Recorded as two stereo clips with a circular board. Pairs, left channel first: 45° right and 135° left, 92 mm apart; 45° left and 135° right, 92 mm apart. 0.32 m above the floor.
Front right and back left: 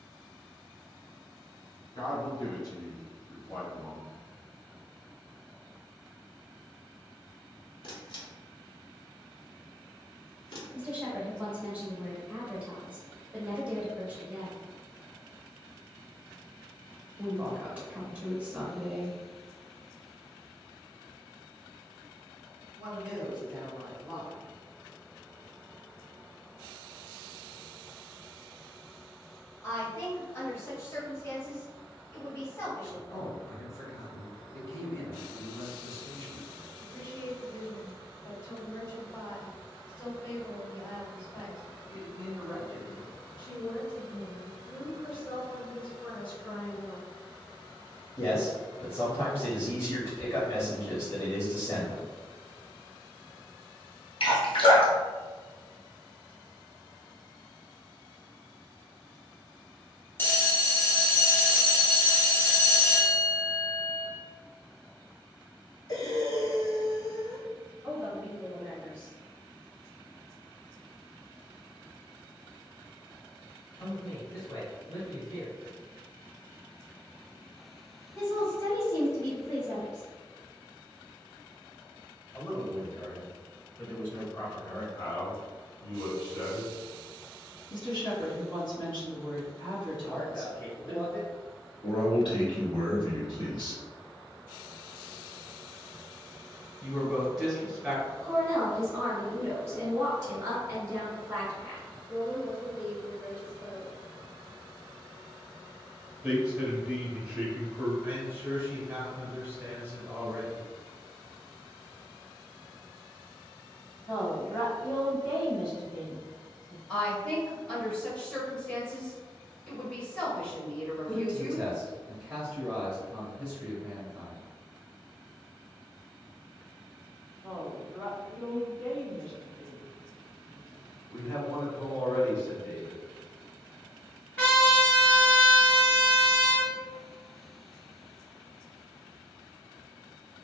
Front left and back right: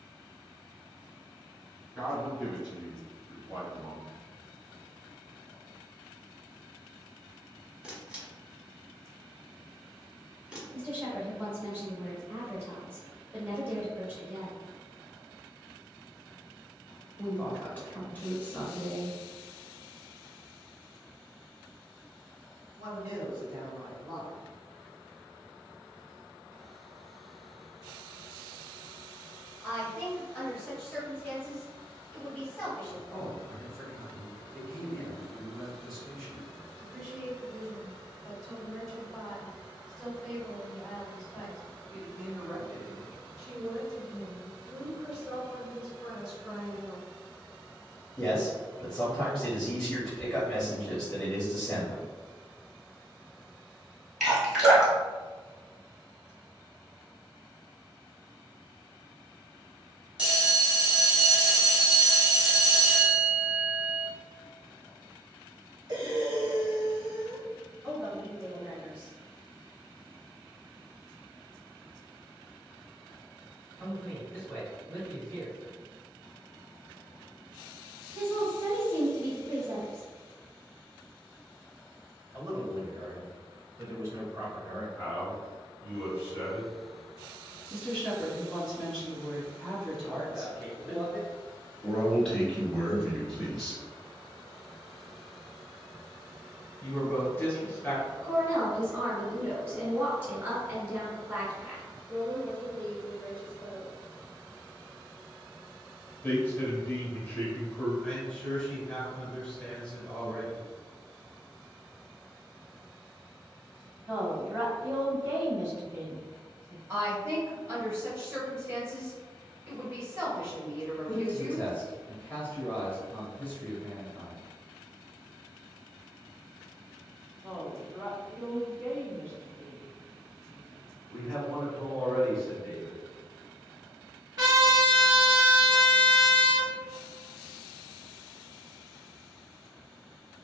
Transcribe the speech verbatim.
God will give it to you, replied the monk. Mister Shepherd had once mentioned the word advertise, but never dared approach it again. We might have to come to it someday. One knows a downright lie. I think under such circumstances, it would be selfish of them. Oh, I had forgotten. They came in as we left the station. Appreciate the vision, but till the merchant thought, still favorable to Adam's fight. It interrupted me. She relented me, threw herself under his breast, crying out. Yes, but sometimes it is easier to pick up messages than it is to send them. Come with me, this way. Libby is here. His whole study seems to be to please others. A little wood garden, but there was no proper garden. How? You upset it? Mister Shepherd had once mentioned the word advertise. Or I will take you wherever you please. You were both disrespectful. Cornell put his arm in Udo's and walked him up and down the flagged path. Roland was relieved when he reached his boat. Fates had indeed been shaping for... I am sure she half understands it already. Oh, you're at the old game, Mister Bingley. I think, under such circumstances, it would be selfish of me to refuse you. Put it to the test, and cast your eyes upon the history of mankind. Oh, you're at the old game, Mister Bingley. We have one at home already, said David.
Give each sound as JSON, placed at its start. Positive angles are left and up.
{"t": 1.9, "sound": "a man speaking", "azimuth_deg": -45, "distance_m": 1.9}
{"t": 7.8, "sound": "a camera shutter", "azimuth_deg": -55, "distance_m": 0.9}
{"t": 10.7, "sound": "a woman speaking", "azimuth_deg": -165, "distance_m": 1.0}
{"t": 17.2, "sound": "a woman speaking", "azimuth_deg": 80, "distance_m": 0.9}
{"t": 22.8, "sound": "a man speaking", "azimuth_deg": -145, "distance_m": 1.4}
{"t": 29.6, "sound": "a woman speaking", "azimuth_deg": -20, "distance_m": 1.1}
{"t": 33.1, "sound": "a man speaking", "azimuth_deg": -40, "distance_m": 1.7}
{"t": 36.8, "sound": "a woman speaking", "azimuth_deg": -45, "distance_m": 1.6}
{"t": 41.9, "sound": "a man speaking", "azimuth_deg": -40, "distance_m": 1.4}
{"t": 43.4, "sound": "a woman speaking", "azimuth_deg": -45, "distance_m": 1.9}
{"t": 48.2, "sound": "a man speaking", "azimuth_deg": -25, "distance_m": 1.1}
{"t": 54.2, "sound": "dripping", "azimuth_deg": -50, "distance_m": 1.5}
{"t": 60.2, "sound": "a bell", "azimuth_deg": -70, "distance_m": 1.1}
{"t": 65.9, "sound": "breathing", "azimuth_deg": -90, "distance_m": 0.9}
{"t": 67.8, "sound": "a woman speaking", "azimuth_deg": 165, "distance_m": 1.4}
{"t": 73.8, "sound": "a man speaking", "azimuth_deg": -75, "distance_m": 2.0}
{"t": 78.2, "sound": "a woman speaking", "azimuth_deg": -95, "distance_m": 1.6}
{"t": 82.3, "sound": "a man speaking", "azimuth_deg": -105, "distance_m": 1.7}
{"t": 85.0, "sound": "a man speaking", "azimuth_deg": -65, "distance_m": 2.0}
{"t": 87.7, "sound": "a woman speaking", "azimuth_deg": -45, "distance_m": 1.8}
{"t": 90.0, "sound": "a man speaking", "azimuth_deg": -65, "distance_m": 1.1}
{"t": 91.8, "sound": "a man speaking", "azimuth_deg": -45, "distance_m": 2.0}
{"t": 96.8, "sound": "a woman speaking", "azimuth_deg": 50, "distance_m": 1.4}
{"t": 98.2, "sound": "a woman speaking", "azimuth_deg": 175, "distance_m": 1.3}
{"t": 102.1, "sound": "a woman speaking", "azimuth_deg": 90, "distance_m": 1.1}
{"t": 106.2, "sound": "a man speaking", "azimuth_deg": 70, "distance_m": 0.9}
{"t": 108.0, "sound": "a man speaking", "azimuth_deg": 110, "distance_m": 0.9}
{"t": 114.1, "sound": "a woman speaking", "azimuth_deg": -75, "distance_m": 1.7}
{"t": 116.9, "sound": "a woman speaking", "azimuth_deg": -110, "distance_m": 1.1}
{"t": 121.1, "sound": "a man speaking", "azimuth_deg": 70, "distance_m": 1.0}
{"t": 127.4, "sound": "a woman speaking", "azimuth_deg": -95, "distance_m": 1.2}
{"t": 131.1, "sound": "a man speaking", "azimuth_deg": -50, "distance_m": 1.5}
{"t": 134.4, "sound": "a trumpet", "azimuth_deg": -105, "distance_m": 1.4}